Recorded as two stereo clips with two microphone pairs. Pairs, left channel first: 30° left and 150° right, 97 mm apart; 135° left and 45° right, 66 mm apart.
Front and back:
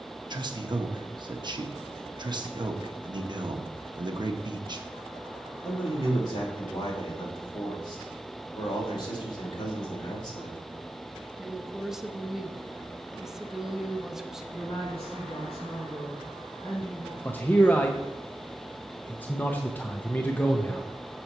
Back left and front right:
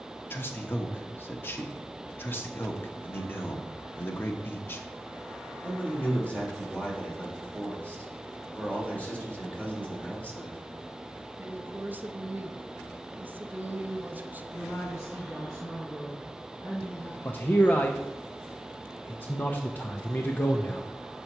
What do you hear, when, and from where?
0.3 s a man speaking: 175° right, 0.9 m
5.6 s a man speaking: 70° left, 2.5 m
11.4 s a woman speaking: 65° right, 0.6 m
14.5 s a woman speaking: 110° left, 4.5 m
17.2 s a man speaking: 90° left, 0.5 m